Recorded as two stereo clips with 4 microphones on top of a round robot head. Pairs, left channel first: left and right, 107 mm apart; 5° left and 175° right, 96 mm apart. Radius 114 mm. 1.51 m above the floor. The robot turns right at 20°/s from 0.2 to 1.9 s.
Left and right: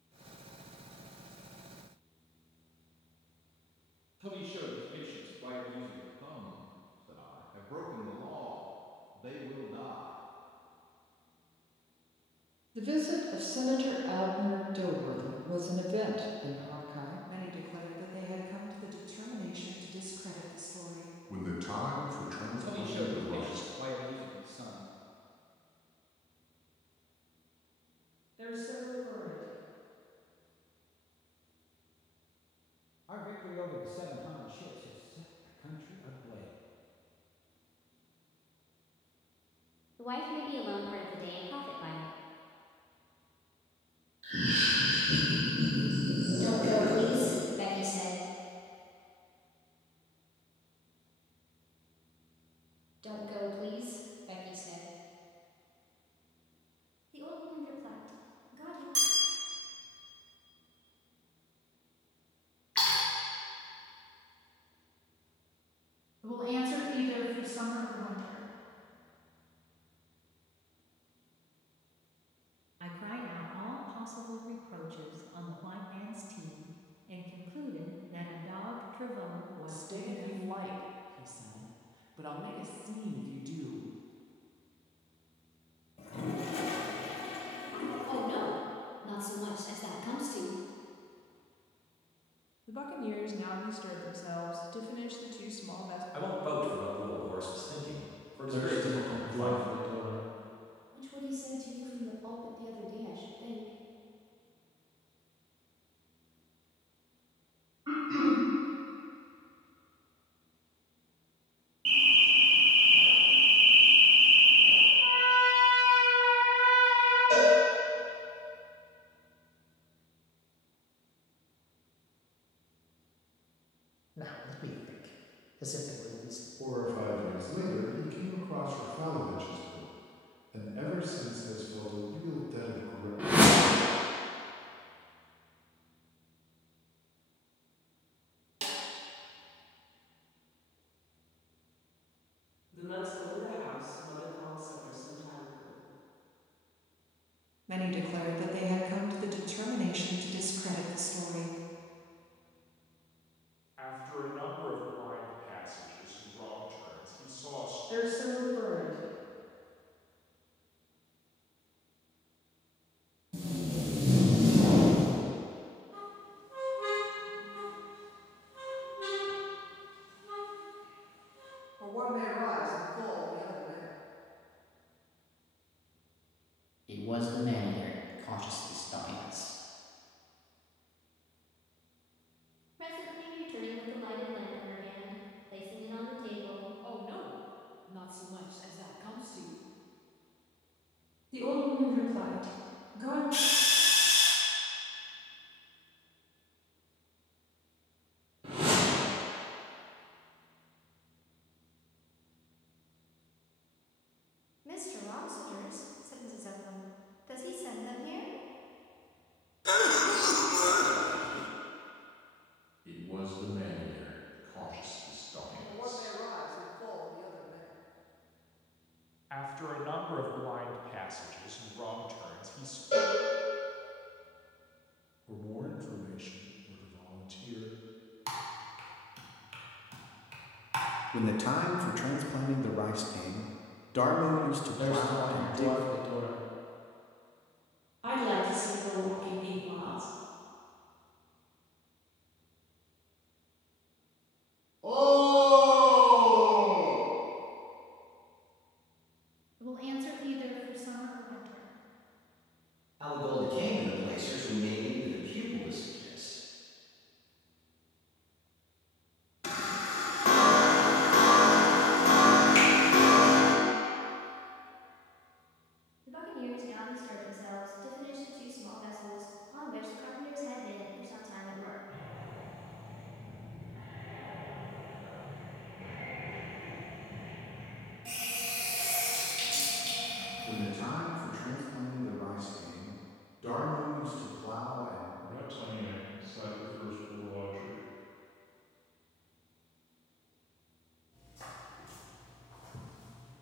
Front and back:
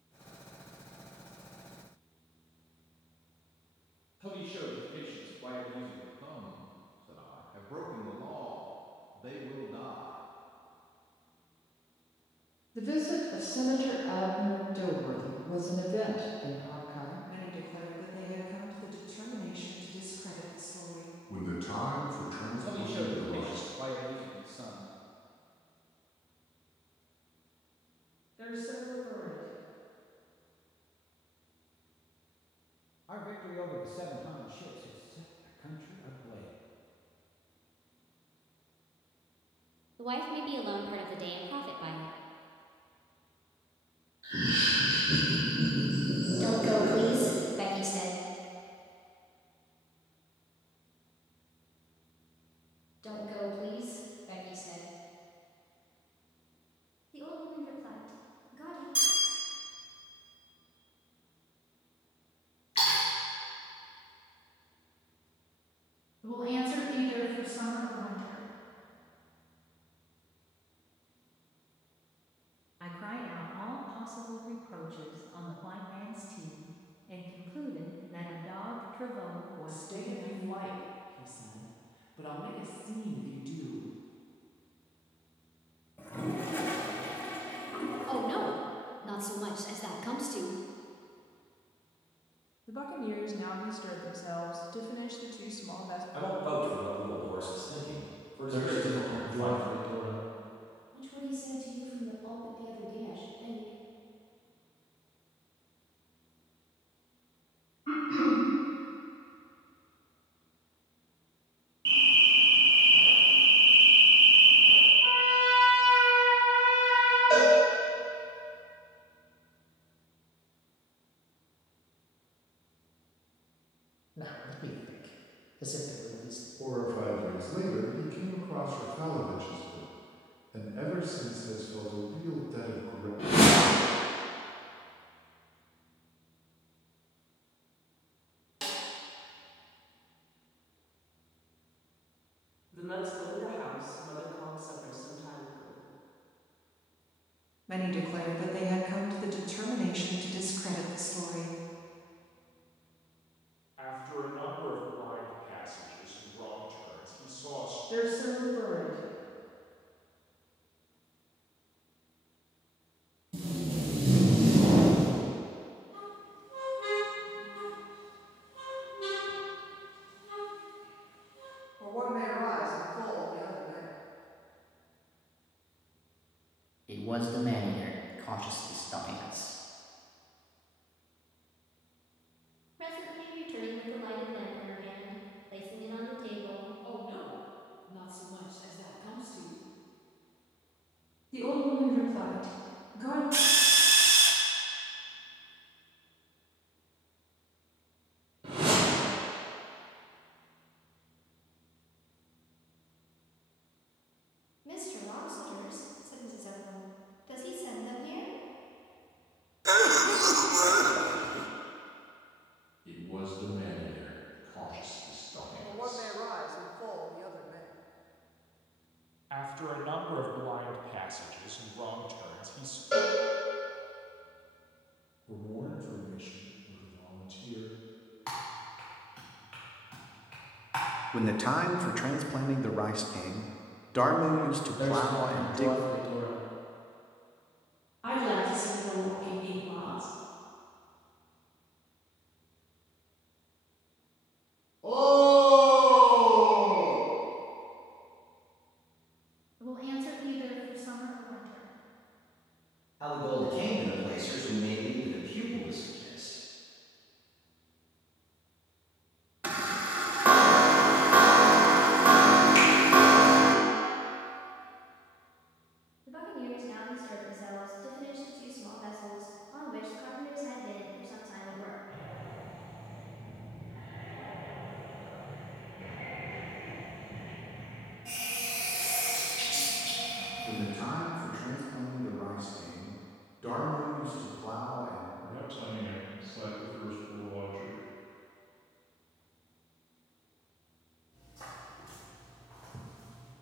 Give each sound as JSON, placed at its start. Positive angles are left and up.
{"t": 4.2, "sound": "a man speaking", "azimuth_deg": -70, "distance_m": 1.3}
{"t": 6.2, "sound": "a man speaking", "azimuth_deg": -115, "distance_m": 0.5}
{"t": 12.8, "sound": "a woman speaking", "azimuth_deg": -60, "distance_m": 0.9}
{"t": 17.3, "sound": "a woman speaking", "azimuth_deg": -45, "distance_m": 0.6}
{"t": 21.3, "sound": "a man speaking", "azimuth_deg": -5, "distance_m": 1.5}
{"t": 22.6, "sound": "a man speaking", "azimuth_deg": -105, "distance_m": 0.5}
{"t": 28.4, "sound": "a woman speaking", "azimuth_deg": -75, "distance_m": 1.6}
{"t": 33.1, "sound": "a man speaking", "azimuth_deg": 50, "distance_m": 0.5}
{"t": 40.0, "sound": "a woman speaking", "azimuth_deg": 165, "distance_m": 0.5}
{"t": 44.2, "sound": "laughter", "azimuth_deg": -105, "distance_m": 0.7}
{"t": 46.4, "sound": "a woman speaking", "azimuth_deg": 95, "distance_m": 1.3}
{"t": 53.0, "sound": "a woman speaking", "azimuth_deg": -55, "distance_m": 1.2}
{"t": 57.1, "sound": "a woman speaking", "azimuth_deg": -75, "distance_m": 1.1}
{"t": 59.0, "sound": "a bell", "azimuth_deg": -50, "distance_m": 1.4}
{"t": 62.8, "sound": "a splash", "azimuth_deg": 10, "distance_m": 1.9}
{"t": 66.2, "sound": "a woman speaking", "azimuth_deg": -35, "distance_m": 1.7}
{"t": 72.8, "sound": "a woman speaking", "azimuth_deg": -85, "distance_m": 0.6}
{"t": 79.7, "sound": "a woman speaking", "azimuth_deg": -40, "distance_m": 1.0}
{"t": 86.0, "sound": "a toilet flushing", "azimuth_deg": 75, "distance_m": 0.7}
{"t": 88.1, "sound": "a woman speaking", "azimuth_deg": 90, "distance_m": 1.0}
{"t": 92.7, "sound": "a woman speaking", "azimuth_deg": 55, "distance_m": 0.7}
{"t": 96.1, "sound": "a man speaking", "azimuth_deg": 10, "distance_m": 1.7}
{"t": 98.5, "sound": "a man speaking", "azimuth_deg": -135, "distance_m": 0.6}
{"t": 100.9, "sound": "a woman speaking", "azimuth_deg": -35, "distance_m": 1.6}
{"t": 107.9, "sound": "throat clearing", "azimuth_deg": -45, "distance_m": 1.4}
{"t": 111.8, "sound": "an alarm", "azimuth_deg": -120, "distance_m": 0.8}
{"t": 115.0, "sound": "a trumpet", "azimuth_deg": 5, "distance_m": 2.0}
{"t": 117.3, "sound": "a cowbell", "azimuth_deg": -85, "distance_m": 1.6}
{"t": 124.2, "sound": "a man speaking", "azimuth_deg": 35, "distance_m": 0.7}
{"t": 126.6, "sound": "a man speaking", "azimuth_deg": -110, "distance_m": 1.2}
{"t": 133.2, "sound": "a whoosh", "azimuth_deg": -15, "distance_m": 0.7}
{"t": 138.6, "sound": "a snare drum", "azimuth_deg": -85, "distance_m": 0.8}
{"t": 142.7, "sound": "a woman speaking", "azimuth_deg": 90, "distance_m": 2.0}
{"t": 147.7, "sound": "a woman speaking", "azimuth_deg": -80, "distance_m": 0.8}
{"t": 153.8, "sound": "a man speaking", "azimuth_deg": 20, "distance_m": 1.6}
{"t": 157.9, "sound": "a woman speaking", "azimuth_deg": 0, "distance_m": 1.6}
{"t": 163.3, "sound": "tape being pulled", "azimuth_deg": -140, "distance_m": 1.1}
{"t": 165.9, "sound": "a squeak", "azimuth_deg": -25, "distance_m": 1.2}
{"t": 171.8, "sound": "a woman speaking", "azimuth_deg": -55, "distance_m": 1.7}
{"t": 176.9, "sound": "a man speaking", "azimuth_deg": 80, "distance_m": 1.2}
{"t": 182.8, "sound": "a woman speaking", "azimuth_deg": -140, "distance_m": 0.8}
{"t": 186.8, "sound": "a woman speaking", "azimuth_deg": -15, "distance_m": 1.6}
{"t": 191.3, "sound": "a woman speaking", "azimuth_deg": -45, "distance_m": 2.0}
{"t": 193.3, "sound": "a drill", "azimuth_deg": 125, "distance_m": 0.5}
{"t": 198.4, "sound": "a whoosh", "azimuth_deg": -135, "distance_m": 0.8}
{"t": 204.7, "sound": "a woman speaking", "azimuth_deg": 20, "distance_m": 1.3}
{"t": 209.7, "sound": "a cough", "azimuth_deg": 135, "distance_m": 0.7}
{"t": 212.8, "sound": "a man speaking", "azimuth_deg": -20, "distance_m": 2.0}
{"t": 215.6, "sound": "a woman speaking", "azimuth_deg": 125, "distance_m": 0.8}
{"t": 219.3, "sound": "a man speaking", "azimuth_deg": 175, "distance_m": 0.7}
{"t": 222.9, "sound": "a cowbell", "azimuth_deg": 90, "distance_m": 1.5}
{"t": 225.3, "sound": "a man speaking", "azimuth_deg": 5, "distance_m": 1.2}
{"t": 228.3, "sound": "typing on a keyboard", "azimuth_deg": -75, "distance_m": 0.6}
{"t": 231.1, "sound": "a man speaking", "azimuth_deg": 85, "distance_m": 0.7}
{"t": 234.8, "sound": "a man speaking", "azimuth_deg": 55, "distance_m": 1.1}
{"t": 238.0, "sound": "a woman speaking", "azimuth_deg": -75, "distance_m": 1.7}
{"t": 244.8, "sound": "a shout", "azimuth_deg": -40, "distance_m": 1.5}
{"t": 249.6, "sound": "a woman speaking", "azimuth_deg": -105, "distance_m": 0.7}
{"t": 253.0, "sound": "a man speaking", "azimuth_deg": -55, "distance_m": 2.0}
{"t": 259.4, "sound": "a chime", "azimuth_deg": 115, "distance_m": 0.6}
{"t": 262.6, "sound": "a finger snap", "azimuth_deg": 40, "distance_m": 1.7}
{"t": 266.1, "sound": "a woman speaking", "azimuth_deg": -80, "distance_m": 1.2}
{"t": 271.9, "sound": "breathing", "azimuth_deg": -30, "distance_m": 1.9}
{"t": 278.1, "sound": "a running tap", "azimuth_deg": -60, "distance_m": 1.2}
{"t": 280.4, "sound": "a man speaking", "azimuth_deg": 75, "distance_m": 1.6}
{"t": 285.2, "sound": "a man speaking", "azimuth_deg": -125, "distance_m": 1.3}
{"t": 291.1, "sound": "footsteps", "azimuth_deg": 25, "distance_m": 2.0}